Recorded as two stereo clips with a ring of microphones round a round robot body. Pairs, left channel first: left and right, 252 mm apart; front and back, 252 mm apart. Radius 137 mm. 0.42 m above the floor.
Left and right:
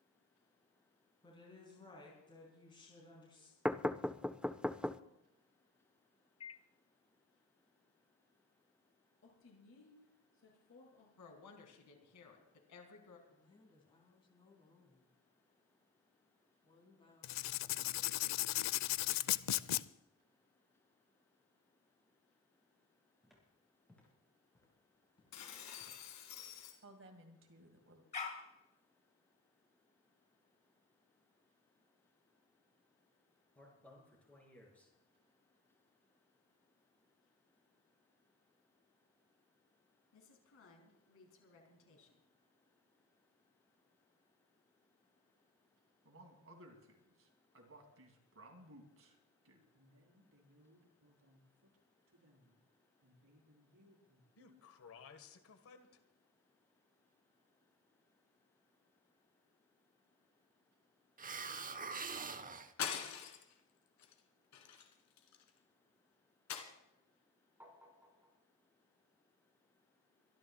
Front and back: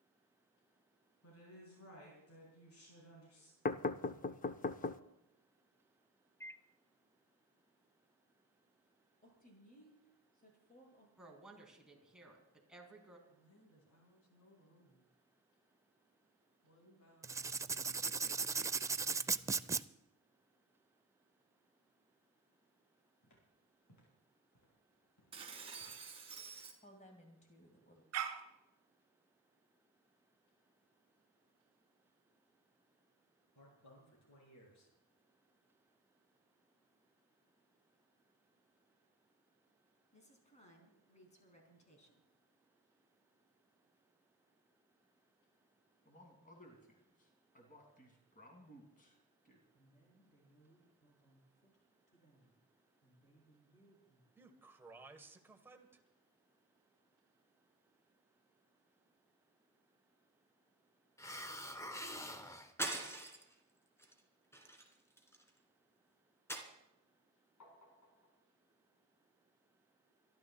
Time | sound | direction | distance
1.2 | a woman speaking | 20° left | 5.5 m
3.6 | knocking | 5° right | 0.5 m
6.4 | a microwave | 65° left | 0.6 m
9.2 | a woman speaking | 55° left | 8 m
11.2 | a woman speaking | 95° left | 4 m
13.3 | a woman speaking | 20° left | 3.5 m
17.2 | writing | 100° left | 0.5 m
23.2 | footsteps | straight ahead | 6.5 m
25.3 | dishes clattering | 115° left | 3 m
26.8 | a woman speaking | 60° right | 2.5 m
28.1 | a dog barking | 155° left | 1.7 m
33.5 | a man speaking | 5° left | 7 m
40.1 | a woman speaking | 60° left | 4.5 m
46.0 | a man speaking | 60° right | 3 m
49.7 | a woman speaking | 65° right | 5.5 m
54.4 | a man speaking | 100° left | 2.0 m
61.2 | a hiss | 70° right | 0.9 m
62.8 | breaking glass | 80° left | 2.5 m
67.6 | tapping | 10° right | 4.5 m